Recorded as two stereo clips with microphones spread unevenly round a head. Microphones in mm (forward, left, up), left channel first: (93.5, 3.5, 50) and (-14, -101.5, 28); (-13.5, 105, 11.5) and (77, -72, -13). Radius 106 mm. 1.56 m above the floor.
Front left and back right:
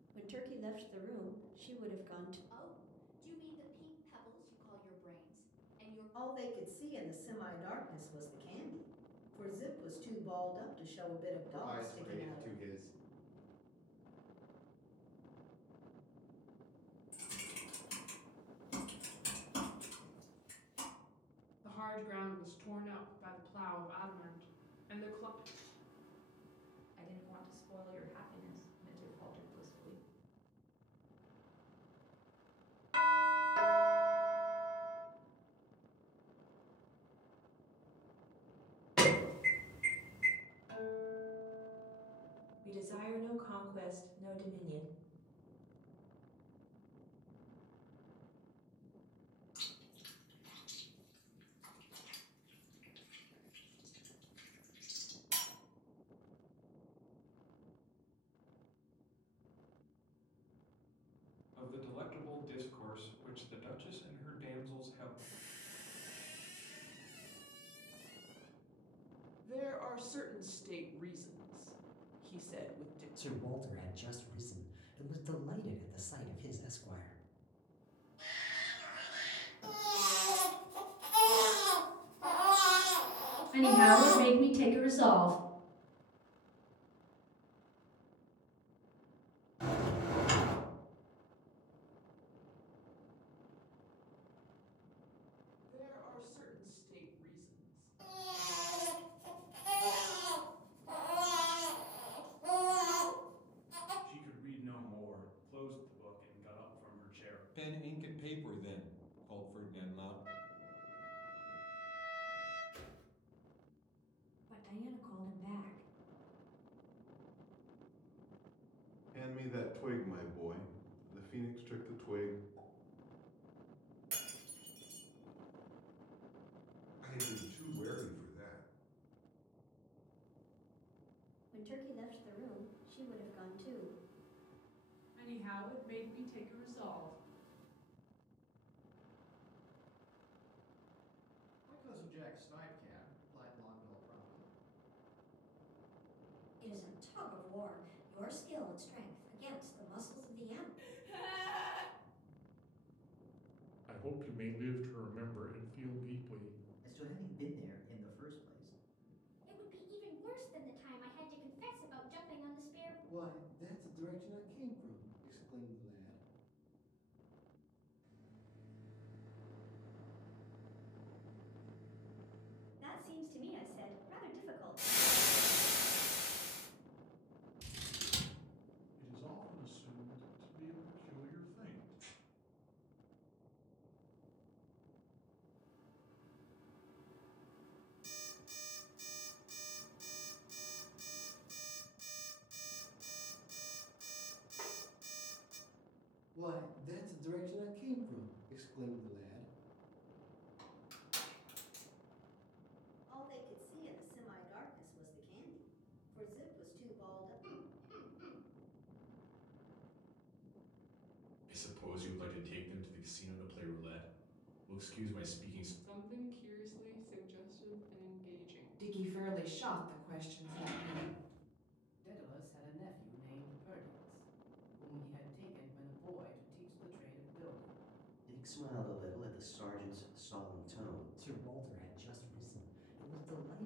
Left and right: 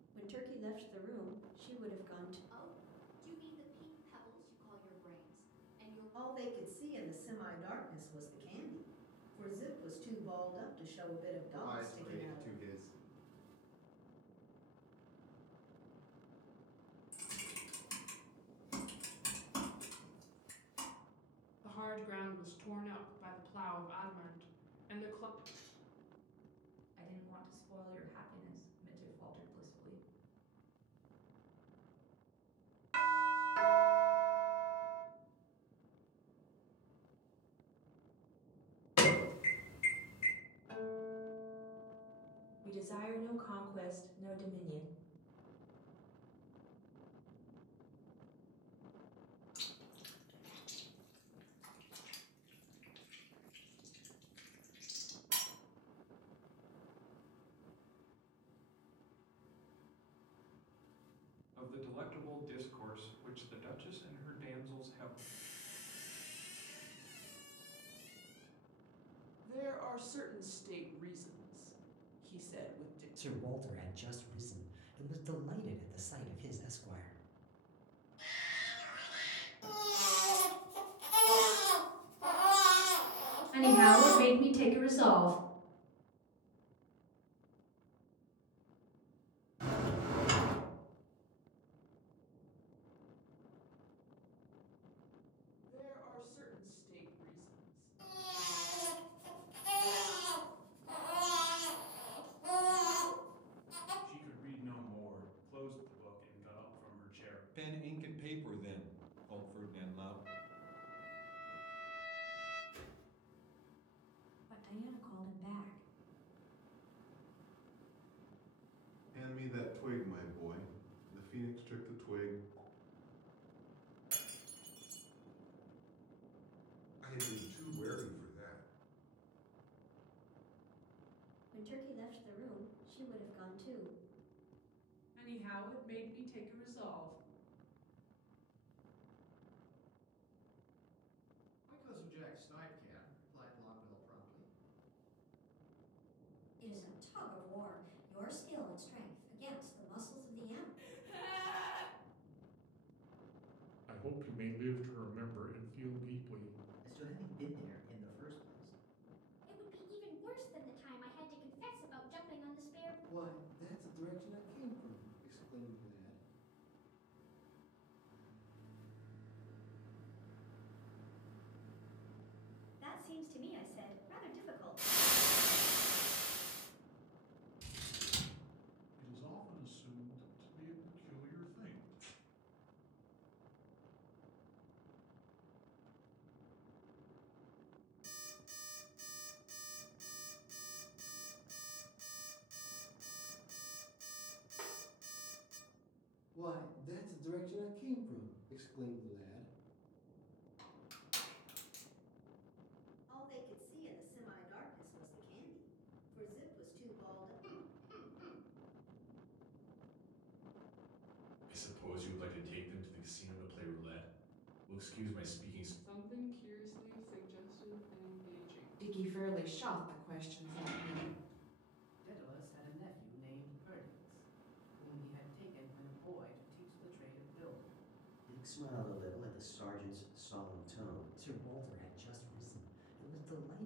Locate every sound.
0.1 s a woman speaking: 95° right, 0.6 m
2.5 s a woman speaking: 15° right, 0.9 m
6.1 s a woman speaking: straight ahead, 1.1 m
11.5 s a man speaking: 40° right, 0.6 m
17.1 s typing on a keyboard: 60° left, 1.2 m
21.6 s a woman speaking: 75° left, 0.5 m
25.4 s a dropped coin: straight ahead, 1.0 m
27.0 s a woman speaking: 40° right, 0.9 m
32.9 s a doorbell: 75° right, 0.6 m
39.0 s an alarm: 135° left, 0.6 m
40.7 s a guitar: 165° right, 0.7 m
42.6 s a woman speaking: straight behind, 0.7 m
49.5 s chewing: 80° left, 0.7 m
55.3 s breaking glass: 110° right, 1.6 m
61.5 s a man speaking: 10° right, 1.1 m
65.2 s a squeak: 105° left, 0.6 m
69.4 s a woman speaking: 50° right, 0.6 m
73.2 s a man speaking: 5° right, 0.5 m
78.2 s a shout: 90° left, 1.6 m
79.6 s a baby crying: 110° left, 0.7 m
83.5 s a woman speaking: 85° left, 1.6 m
89.6 s a bell: 45° right, 1.4 m
95.7 s a woman speaking: 170° left, 0.7 m
98.0 s a baby crying: 120° left, 1.4 m
104.0 s a man speaking: 100° left, 1.3 m
107.5 s a man speaking: 10° right, 0.5 m
110.2 s a trumpet: 40° left, 0.9 m
112.7 s a whoosh: 45° right, 1.1 m
114.5 s a woman speaking: 110° left, 0.8 m
119.1 s a man speaking: 40° right, 0.9 m
122.6 s a pop: 170° left, 1.1 m
124.1 s breaking glass: 110° right, 1.1 m
127.0 s a man speaking: 80° left, 0.9 m
131.5 s a woman speaking: 40° right, 1.1 m
135.2 s a woman speaking: 75° left, 0.9 m
141.7 s a man speaking: 145° left, 1.5 m
146.6 s a woman speaking: 85° left, 1.6 m
150.8 s a gasp: 100° left, 1.2 m
153.9 s a man speaking: 40° right, 0.6 m
156.8 s a man speaking: 20° right, 1.3 m
159.5 s a woman speaking: straight behind, 0.7 m
163.1 s a man speaking: 110° left, 0.9 m
168.0 s a microwave: 70° right, 0.8 m
172.8 s a woman speaking: 160° left, 0.5 m
174.8 s frying: 30° left, 0.6 m
177.6 s scissors: 95° right, 0.9 m
179.0 s a man speaking: 110° left, 1.3 m
181.9 s tearing paper: 175° left, 1.3 m
188.0 s an alarm clock: 95° right, 0.8 m
194.6 s a snare drum: 35° left, 0.6 m
196.3 s a man speaking: 170° right, 0.5 m
200.6 s crushing: 80° left, 1.1 m
203.1 s a woman speaking: 95° left, 1.5 m
207.4 s laughter: 85° left, 1.4 m
211.5 s a man speaking: 105° right, 0.7 m
215.8 s a woman speaking: 165° right, 0.6 m
218.8 s a woman speaking: 145° right, 0.7 m
220.4 s a drawer: 50° right, 1.1 m
222.0 s a man speaking: 105° left, 0.7 m
228.3 s a man speaking: 145° left, 1.3 m
231.2 s a man speaking: 110° left, 1.2 m